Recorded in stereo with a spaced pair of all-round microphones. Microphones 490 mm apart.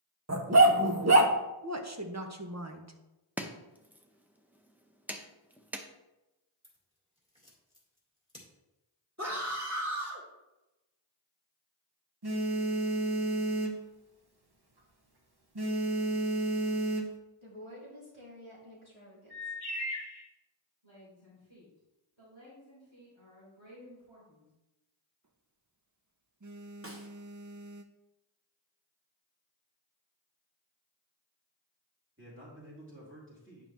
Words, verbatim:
What should not you mind? Devoid of hysteria and extravagance. Legs and feet. The legs and feet are of great importance. We have not been able to avert defeat,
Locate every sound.
0.3 s a dog barking: 30° right (ahead or behind), 0.7 m
1.6 s a woman speaking: 35° right (ahead or behind), 0.8 m
3.4 s chopping: 5° right (ahead or behind), 0.6 m
6.6 s scissors: 10° right (ahead or behind), 2.5 m
9.2 s a scream: 35° right (ahead or behind), 3.5 m
12.2 s a phone buzzing: 50° right (ahead or behind), 0.9 m
17.4 s a woman speaking: 80° right, 3 m
19.3 s a bird: 50° right (ahead or behind), 3 m
20.8 s a woman speaking: 60° right (ahead or behind), 3.5 m
25.2 s a phone buzzing: 40° right (ahead or behind), 0.6 m
26.8 s a snare drum: 25° right (ahead or behind), 1.0 m
32.2 s a man speaking: 25° right (ahead or behind), 3 m